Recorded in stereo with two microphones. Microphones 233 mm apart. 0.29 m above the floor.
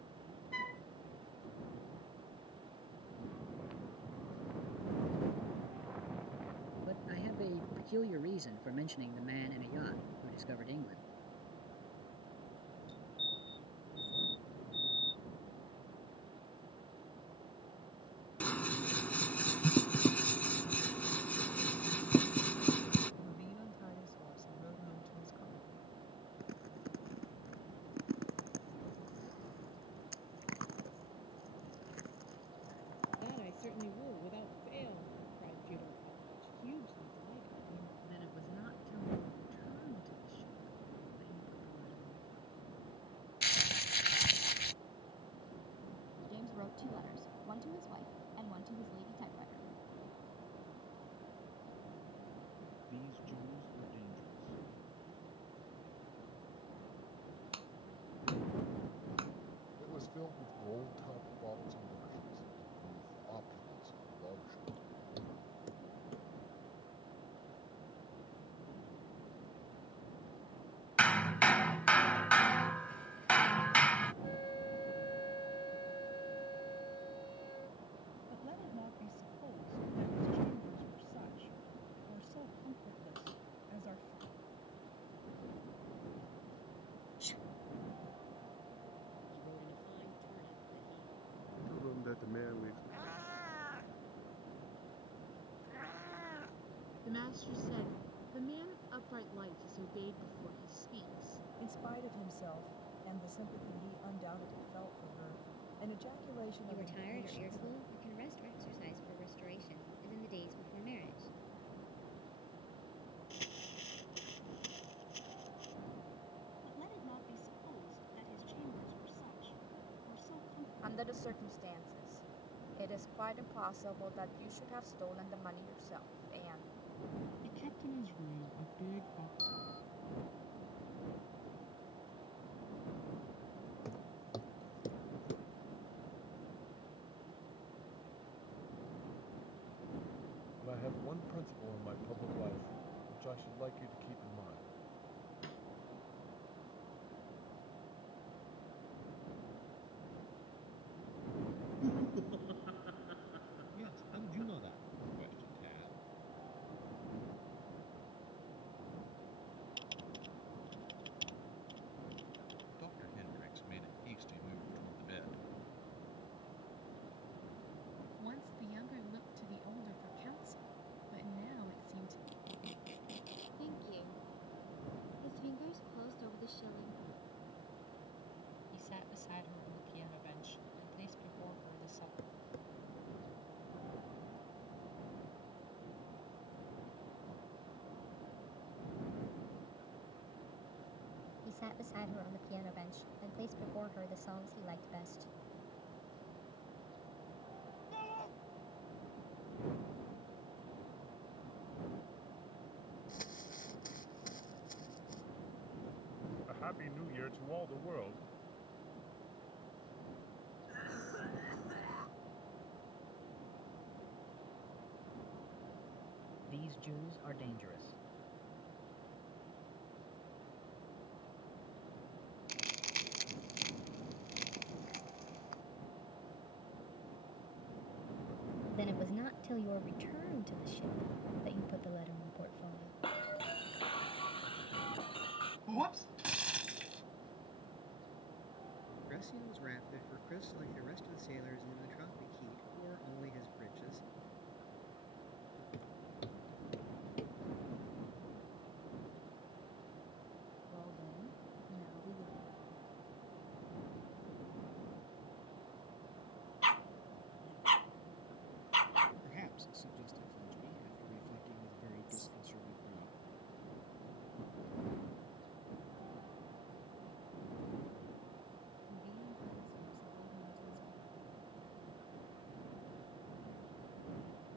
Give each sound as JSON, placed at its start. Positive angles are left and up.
{"t": 0.5, "sound": "a flute", "side_deg": 60}
{"t": 3.1, "sound": "snoring", "side_deg": -5}
{"t": 6.9, "sound": "a man speaking", "side_deg": -70}
{"t": 12.9, "sound": "a fire alarm", "side_deg": -20}
{"t": 18.4, "sound": "scissors", "side_deg": 5}
{"t": 23.2, "sound": "a woman speaking", "side_deg": 5}
{"t": 26.4, "sound": "chewing", "side_deg": -65}
{"t": 33.2, "sound": "a woman speaking", "side_deg": 40}
{"t": 38.0, "sound": "a woman speaking", "side_deg": 70}
{"t": 43.4, "sound": "crumpling", "side_deg": 45}
{"t": 46.3, "sound": "a woman speaking", "side_deg": -20}
{"t": 52.9, "sound": "a man speaking", "side_deg": -75}
{"t": 57.5, "sound": "a clap", "side_deg": -25}
{"t": 59.8, "sound": "a man speaking", "side_deg": 20}
{"t": 64.7, "sound": "footsteps", "side_deg": -25}
{"t": 71.0, "sound": "hammering", "side_deg": 5}
{"t": 74.2, "sound": "a flute", "side_deg": 20}
{"t": 78.3, "sound": "a woman speaking", "side_deg": -35}
{"t": 83.2, "sound": "a cupboard door", "side_deg": 70}
{"t": 87.2, "sound": "a sneeze", "side_deg": 25}
{"t": 89.3, "sound": "a man speaking", "side_deg": 55}
{"t": 91.5, "sound": "a man speaking", "side_deg": 75}
{"t": 92.9, "sound": "a cat meowing", "side_deg": -10}
{"t": 97.0, "sound": "a woman speaking", "side_deg": -20}
{"t": 101.6, "sound": "a woman speaking", "side_deg": 20}
{"t": 106.7, "sound": "a woman speaking", "side_deg": 40}
{"t": 113.3, "sound": "crumpling", "side_deg": 70}
{"t": 116.7, "sound": "a woman speaking", "side_deg": 30}
{"t": 120.8, "sound": "a woman speaking", "side_deg": -15}
{"t": 127.4, "sound": "a woman speaking", "side_deg": 35}
{"t": 129.4, "sound": "a bell", "side_deg": -65}
{"t": 133.8, "sound": "footsteps", "side_deg": 0}
{"t": 140.6, "sound": "a man speaking", "side_deg": 10}
{"t": 145.4, "sound": "a snare drum", "side_deg": 60}
{"t": 151.8, "sound": "laughter", "side_deg": -75}
{"t": 153.8, "sound": "a man speaking", "side_deg": -30}
{"t": 159.8, "sound": "typing on a keyboard", "side_deg": -20}
{"t": 162.8, "sound": "a man speaking", "side_deg": 50}
{"t": 168.2, "sound": "a woman speaking", "side_deg": -50}
{"t": 172.3, "sound": "tearing paper", "side_deg": 30}
{"t": 173.6, "sound": "a woman speaking", "side_deg": 85}
{"t": 178.7, "sound": "a woman speaking", "side_deg": 35}
{"t": 182.2, "sound": "tapping", "side_deg": 55}
{"t": 191.4, "sound": "a woman speaking", "side_deg": -15}
{"t": 197.9, "sound": "a shout", "side_deg": 30}
{"t": 203.1, "sound": "crumpling", "side_deg": 35}
{"t": 206.5, "sound": "a man speaking", "side_deg": 5}
{"t": 210.7, "sound": "a cough", "side_deg": 85}
{"t": 216.5, "sound": "a man speaking", "side_deg": 5}
{"t": 222.5, "sound": "a crack", "side_deg": -40}
{"t": 228.7, "sound": "a woman speaking", "side_deg": 35}
{"t": 233.0, "sound": "breaking glass", "side_deg": 20}
{"t": 235.7, "sound": "breaking glass", "side_deg": -5}
{"t": 239.1, "sound": "a man speaking", "side_deg": 55}
{"t": 245.7, "sound": "footsteps", "side_deg": 55}
{"t": 250.7, "sound": "a woman speaking", "side_deg": -10}
{"t": 256.6, "sound": "a dog barking", "side_deg": 70}
{"t": 259.2, "sound": "a man speaking", "side_deg": -40}
{"t": 262.1, "sound": "a bird", "side_deg": 20}
{"t": 268.9, "sound": "a woman speaking", "side_deg": -80}